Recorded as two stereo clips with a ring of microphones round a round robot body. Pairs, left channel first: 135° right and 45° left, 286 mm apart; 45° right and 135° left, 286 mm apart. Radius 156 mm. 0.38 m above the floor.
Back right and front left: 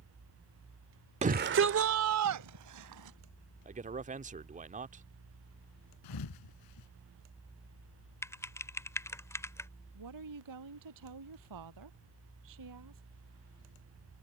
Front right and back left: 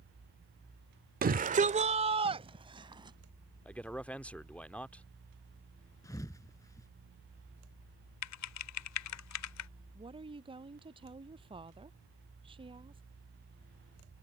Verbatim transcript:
Come on! I get a rough answer, do I not? What are you going to tell your father? She asked.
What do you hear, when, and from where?
1.2 s a shout: 95° left; by 3.2 s 60° left
3.6 s a man speaking: 35° left
6.0 s a thud: 125° right
8.2 s typing on a keyboard: 55° right
9.9 s a woman speaking: 60° left